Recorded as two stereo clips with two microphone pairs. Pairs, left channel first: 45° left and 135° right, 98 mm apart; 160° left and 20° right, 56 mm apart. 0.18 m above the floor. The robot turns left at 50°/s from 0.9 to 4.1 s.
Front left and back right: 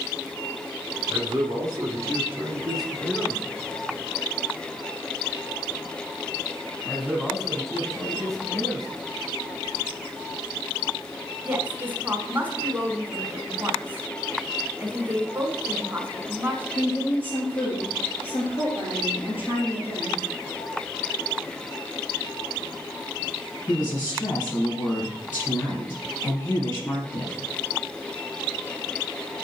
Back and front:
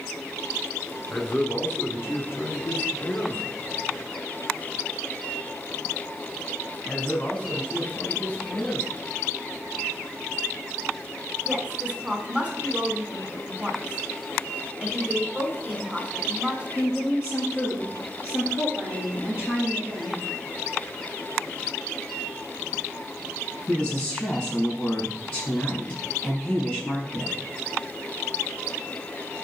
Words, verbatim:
I observe also that he is turning his hair. I observe also that he is turning his hair. Yes, this clock must be loaded at once. If you gave both to the hospital, you must be giving some food, some potpourri, and trying to make them. He was a stress on the word tonight, and Hamish marked it.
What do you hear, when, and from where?
1.1 s a man speaking: 135° right, 1.5 m; by 3.4 s 110° left, 1.5 m
6.8 s a man speaking: 130° left, 1.5 m
11.4 s a woman speaking: 80° right, 1.5 m
16.8 s a woman speaking: 45° left, 4 m
23.7 s a woman speaking: 90° left, 4.5 m